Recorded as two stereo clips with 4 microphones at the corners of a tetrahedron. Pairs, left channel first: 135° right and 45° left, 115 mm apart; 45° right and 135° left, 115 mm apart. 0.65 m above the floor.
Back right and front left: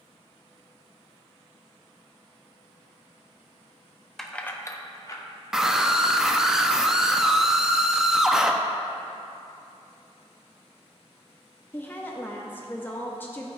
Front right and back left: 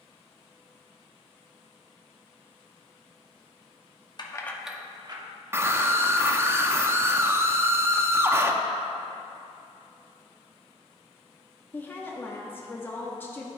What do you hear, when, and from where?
4.2 s keys jangling: 50° right, 0.6 m; by 5.2 s 170° left, 0.9 m
5.5 s a scream: 125° left, 0.5 m
11.7 s a woman speaking: 85° right, 0.6 m